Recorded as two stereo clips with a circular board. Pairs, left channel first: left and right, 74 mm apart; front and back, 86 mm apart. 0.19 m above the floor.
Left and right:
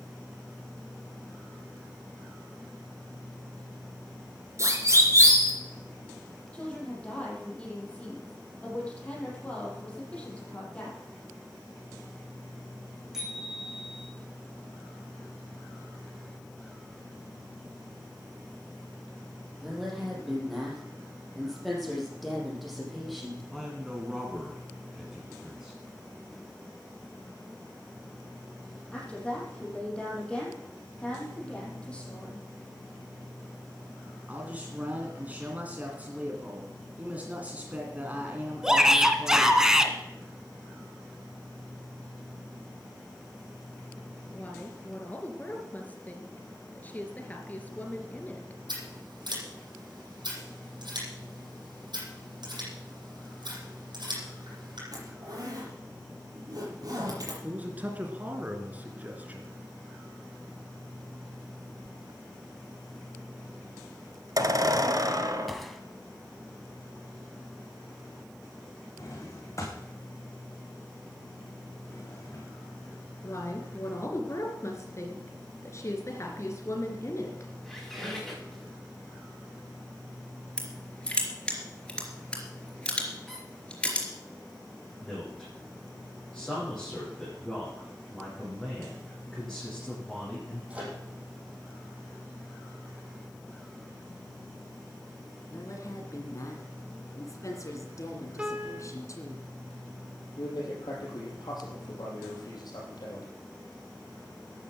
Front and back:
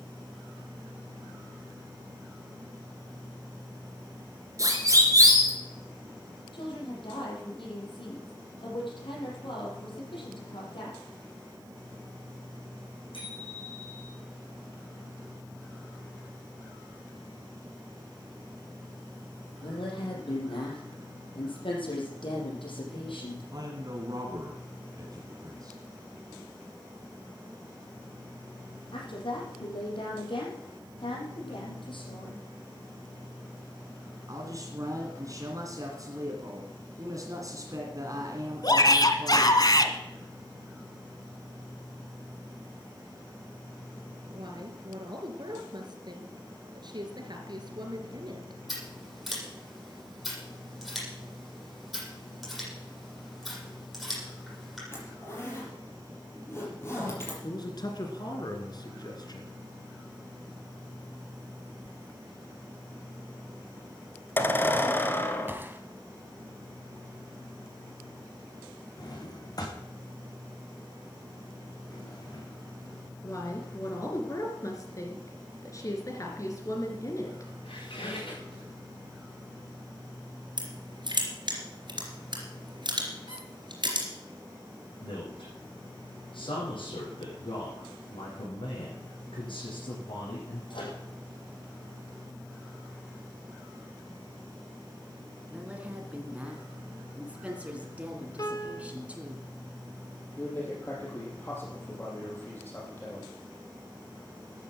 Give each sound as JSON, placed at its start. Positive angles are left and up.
{"t": 4.6, "sound": "a siren", "azimuth_deg": -135, "distance_m": 3.5}
{"t": 6.5, "sound": "a woman speaking", "azimuth_deg": 15, "distance_m": 7.0}
{"t": 13.1, "sound": "a bicycle bell", "azimuth_deg": -5, "distance_m": 8.0}
{"t": 19.6, "sound": "a woman speaking", "azimuth_deg": 0, "distance_m": 6.5}
{"t": 23.5, "sound": "a man speaking", "azimuth_deg": -175, "distance_m": 2.0}
{"t": 28.9, "sound": "a woman speaking", "azimuth_deg": 15, "distance_m": 6.5}
{"t": 34.3, "sound": "a man speaking", "azimuth_deg": -155, "distance_m": 2.0}
{"t": 38.6, "sound": "a shout", "azimuth_deg": -10, "distance_m": 1.9}
{"t": 44.3, "sound": "a woman speaking", "azimuth_deg": 155, "distance_m": 3.0}
{"t": 48.7, "sound": "scissors", "azimuth_deg": -90, "distance_m": 8.0}
{"t": 54.9, "sound": "a zipper", "azimuth_deg": -60, "distance_m": 6.0}
{"t": 57.4, "sound": "a man speaking", "azimuth_deg": -25, "distance_m": 2.0}
{"t": 61.9, "sound": "a squeak", "azimuth_deg": -65, "distance_m": 1.3}
{"t": 65.5, "sound": "a gunshot", "azimuth_deg": 175, "distance_m": 1.3}
{"t": 69.0, "sound": "a drawer", "azimuth_deg": 45, "distance_m": 4.0}
{"t": 73.2, "sound": "a woman speaking", "azimuth_deg": 45, "distance_m": 2.5}
{"t": 77.6, "sound": "a squeak", "azimuth_deg": 5, "distance_m": 9.5}
{"t": 80.6, "sound": "crushing", "azimuth_deg": 165, "distance_m": 3.5}
{"t": 83.3, "sound": "a squeak", "azimuth_deg": 0, "distance_m": 7.0}
{"t": 85.0, "sound": "a man speaking", "azimuth_deg": 5, "distance_m": 8.0}
{"t": 90.7, "sound": "a microwave", "azimuth_deg": -20, "distance_m": 6.0}
{"t": 95.5, "sound": "a woman speaking", "azimuth_deg": 110, "distance_m": 2.5}
{"t": 98.4, "sound": "a piano", "azimuth_deg": -20, "distance_m": 1.8}
{"t": 100.4, "sound": "a man speaking", "azimuth_deg": 70, "distance_m": 6.0}